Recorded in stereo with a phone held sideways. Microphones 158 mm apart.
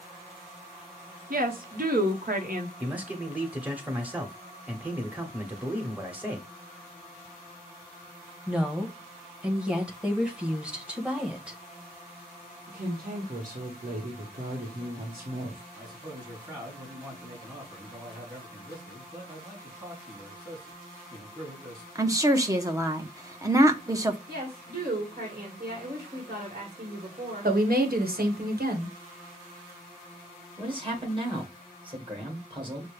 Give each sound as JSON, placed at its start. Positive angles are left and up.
{"t": 1.3, "sound": "a woman speaking", "side_deg": -65, "distance_m": 1.1}
{"t": 2.8, "sound": "a man speaking", "side_deg": -10, "distance_m": 1.0}
{"t": 8.5, "sound": "a woman speaking", "side_deg": -5, "distance_m": 1.2}
{"t": 12.7, "sound": "a woman speaking", "side_deg": -60, "distance_m": 1.3}
{"t": 15.7, "sound": "a man speaking", "side_deg": -25, "distance_m": 3.0}
{"t": 21.9, "sound": "a woman speaking", "side_deg": -20, "distance_m": 0.8}
{"t": 24.3, "sound": "a woman speaking", "side_deg": -60, "distance_m": 1.4}
{"t": 27.4, "sound": "a woman speaking", "side_deg": -75, "distance_m": 1.3}
{"t": 30.6, "sound": "a man speaking", "side_deg": -30, "distance_m": 2.0}